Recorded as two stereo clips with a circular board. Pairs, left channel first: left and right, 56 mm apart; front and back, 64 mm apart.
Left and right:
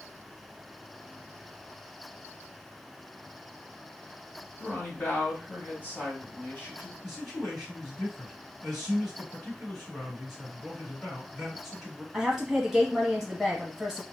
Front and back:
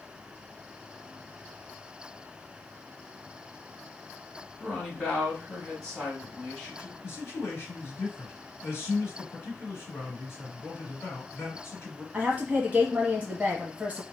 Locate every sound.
4.6 s a woman speaking: 65° left, 1.7 m
7.0 s a man speaking: 5° left, 2 m
12.1 s a woman speaking: 160° right, 1.1 m